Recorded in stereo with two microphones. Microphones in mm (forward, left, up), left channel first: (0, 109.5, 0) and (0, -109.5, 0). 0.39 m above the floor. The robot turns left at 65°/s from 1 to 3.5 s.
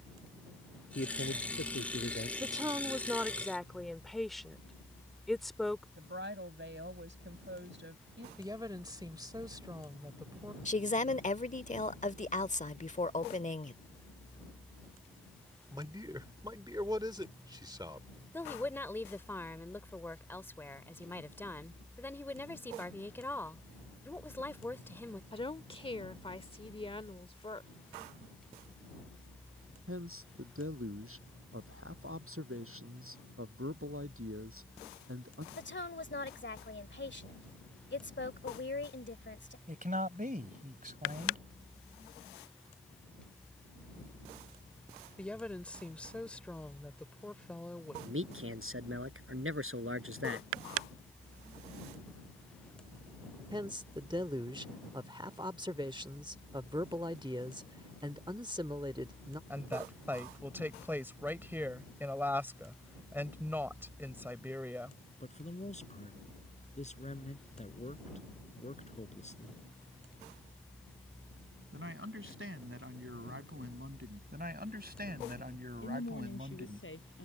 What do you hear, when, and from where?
0.9 s a man speaking: 130° left; by 2.3 s 45° left
2.4 s a woman speaking: 20° right (ahead or behind); by 5.9 s centre (ahead or behind)
6.0 s a woman speaking: 60° right (ahead or behind)
8.4 s a woman speaking: 20° right (ahead or behind)
10.7 s a woman speaking: 35° left (ahead or behind)
15.7 s a man speaking: 20° right (ahead or behind)
18.3 s a woman speaking: 10° left (ahead or behind)
25.3 s a woman speaking: 25° left (ahead or behind)
29.9 s a man speaking: 75° right (ahead or behind)
35.6 s a woman speaking: 55° left (ahead or behind)
39.7 s a man speaking: 40° right (ahead or behind)
45.2 s a woman speaking: 5° left (ahead or behind)
48.0 s a man speaking: 70° right (ahead or behind)
53.5 s a man speaking: 20° right (ahead or behind)
59.5 s a woman speaking: 10° right (ahead or behind)
65.2 s a man speaking: 30° left (ahead or behind)
71.7 s a man speaking: 70° right (ahead or behind)
74.3 s a man speaking: 45° right (ahead or behind)
75.8 s a woman speaking: 65° left (ahead or behind)